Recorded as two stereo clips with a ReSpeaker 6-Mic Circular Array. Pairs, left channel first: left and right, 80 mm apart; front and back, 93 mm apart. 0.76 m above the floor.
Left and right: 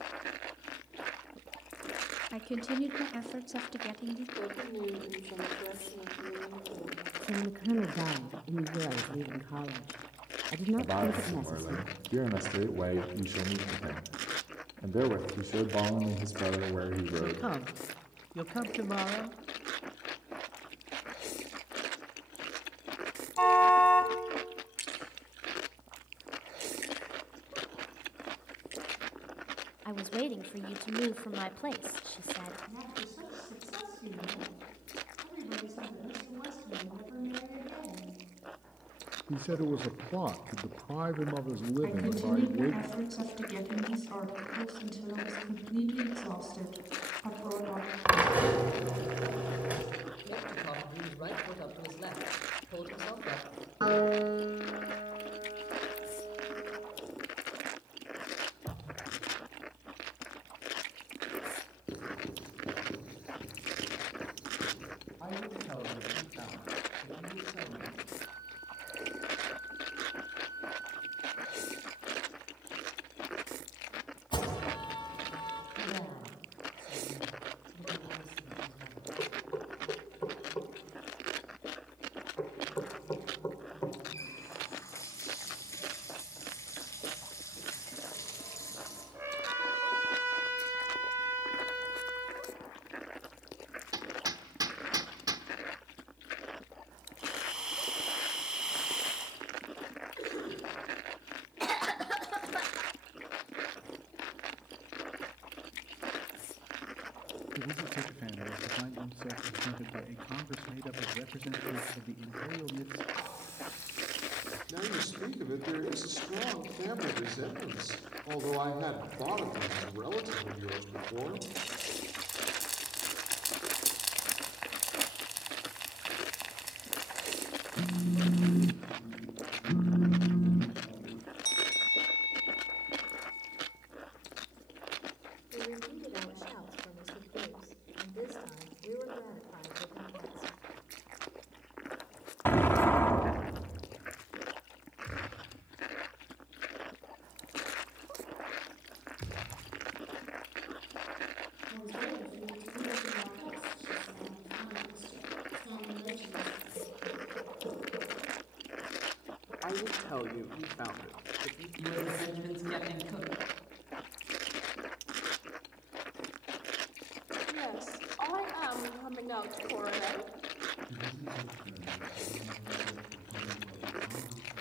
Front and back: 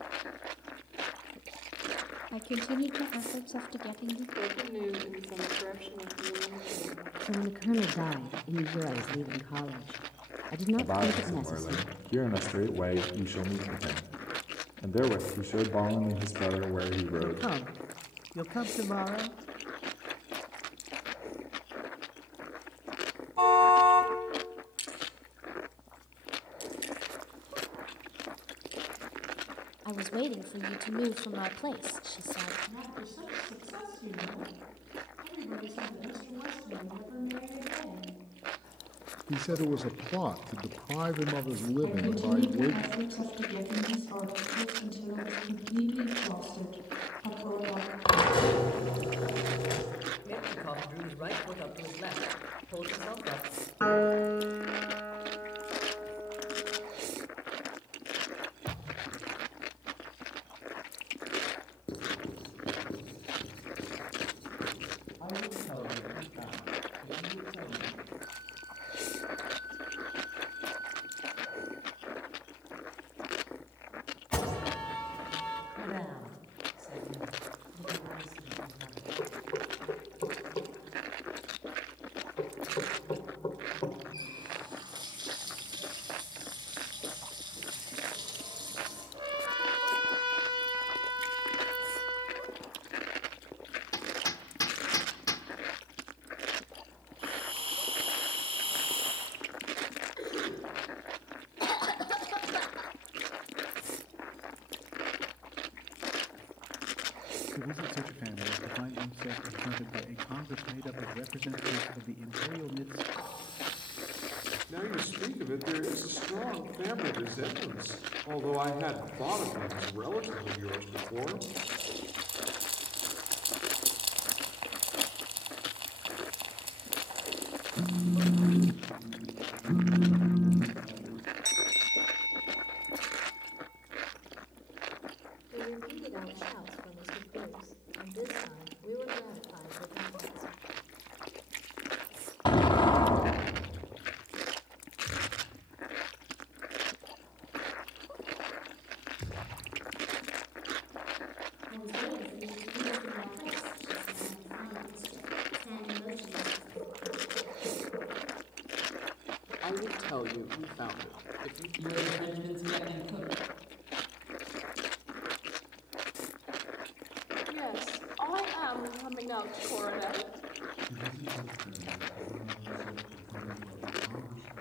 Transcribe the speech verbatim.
I continued my efforts after getting the So when the colonel died, in the year I was leaving college, I did not think it necessary. Here in a straight way you shall meet with him. And therewith he showed Balin and his brother where he rode. You'll come. You'll come tomorrow? I was waiting for you to move from our place, she said. After such success, you know, everybody's convinced Westman never married again. He said it was a plot to deprive him of his living by waiting. Efforts after getting these articles until I was completely exhausted. I brought on. Metcalf drew his right foot up to his left, pulled himself up. It wasn't such a fantasy to find himself confronted by a Congress made up of representatives of the imperial myths. Now you speak of it, there is a strong family resemblance, although I hadn't thought of them as a relative of yours before. I will tell you who found it. If you were the Benjamin's neck and cook. Yes, I am coming out, Coronet.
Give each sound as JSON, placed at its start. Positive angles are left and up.
{"t": 2.3, "sound": "a woman speaking", "azimuth_deg": 0, "distance_m": 1.0}
{"t": 4.4, "sound": "a woman speaking", "azimuth_deg": 100, "distance_m": 2.5}
{"t": 7.2, "sound": "a woman speaking", "azimuth_deg": -65, "distance_m": 0.9}
{"t": 10.8, "sound": "a man speaking", "azimuth_deg": -55, "distance_m": 1.2}
{"t": 17.2, "sound": "a man speaking", "azimuth_deg": 20, "distance_m": 0.8}
{"t": 23.4, "sound": "a car horn", "azimuth_deg": 165, "distance_m": 2.5}
{"t": 24.8, "sound": "a crack", "azimuth_deg": -30, "distance_m": 9.0}
{"t": 29.9, "sound": "a woman speaking", "azimuth_deg": 20, "distance_m": 0.8}
{"t": 32.7, "sound": "a woman speaking", "azimuth_deg": -135, "distance_m": 8.0}
{"t": 39.3, "sound": "a man speaking", "azimuth_deg": -95, "distance_m": 0.8}
{"t": 41.8, "sound": "a woman speaking", "azimuth_deg": 5, "distance_m": 6.5}
{"t": 48.0, "sound": "a drill", "azimuth_deg": -20, "distance_m": 3.5}
{"t": 50.2, "sound": "a man speaking", "azimuth_deg": 70, "distance_m": 3.0}
{"t": 53.8, "sound": "a piano", "azimuth_deg": -65, "distance_m": 4.5}
{"t": 58.7, "sound": "a thud", "azimuth_deg": -45, "distance_m": 5.0}
{"t": 61.9, "sound": "writing", "azimuth_deg": -15, "distance_m": 4.0}
{"t": 65.2, "sound": "a woman speaking", "azimuth_deg": 10, "distance_m": 4.0}
{"t": 68.2, "sound": "a flute", "azimuth_deg": -135, "distance_m": 3.5}
{"t": 74.3, "sound": "an alarm", "azimuth_deg": 80, "distance_m": 9.0}
{"t": 75.8, "sound": "a woman speaking", "azimuth_deg": 100, "distance_m": 5.0}
{"t": 79.2, "sound": "knocking", "azimuth_deg": 35, "distance_m": 2.0}
{"t": 84.1, "sound": "a running tap", "azimuth_deg": 145, "distance_m": 7.0}
{"t": 89.1, "sound": "a trumpet", "azimuth_deg": -150, "distance_m": 5.0}
{"t": 93.9, "sound": "hammering", "azimuth_deg": -50, "distance_m": 1.1}
{"t": 97.2, "sound": "a hiss", "azimuth_deg": -170, "distance_m": 4.0}
{"t": 100.2, "sound": "a cough", "azimuth_deg": 45, "distance_m": 6.5}
{"t": 101.6, "sound": "a cough", "azimuth_deg": 0, "distance_m": 0.6}
{"t": 107.6, "sound": "a man speaking", "azimuth_deg": -135, "distance_m": 1.0}
{"t": 113.1, "sound": "a running tap", "azimuth_deg": 35, "distance_m": 6.0}
{"t": 114.7, "sound": "a man speaking", "azimuth_deg": -110, "distance_m": 2.5}
{"t": 121.4, "sound": "frying", "azimuth_deg": 180, "distance_m": 2.5}
{"t": 127.8, "sound": "a phone buzzing", "azimuth_deg": 115, "distance_m": 0.5}
{"t": 131.4, "sound": "a bell", "azimuth_deg": 130, "distance_m": 6.0}
{"t": 135.5, "sound": "a woman speaking", "azimuth_deg": 45, "distance_m": 2.5}
{"t": 142.4, "sound": "an explosion", "azimuth_deg": 30, "distance_m": 1.4}
{"t": 145.0, "sound": "a gunshot", "azimuth_deg": 15, "distance_m": 9.0}
{"t": 151.7, "sound": "a woman speaking", "azimuth_deg": -110, "distance_m": 9.0}
{"t": 156.8, "sound": "knocking", "azimuth_deg": -70, "distance_m": 8.5}
{"t": 159.6, "sound": "a woman speaking", "azimuth_deg": 35, "distance_m": 1.6}
{"t": 161.8, "sound": "a man speaking", "azimuth_deg": 170, "distance_m": 7.0}
{"t": 167.5, "sound": "a woman speaking", "azimuth_deg": 50, "distance_m": 2.5}
{"t": 170.9, "sound": "a man speaking", "azimuth_deg": -115, "distance_m": 9.5}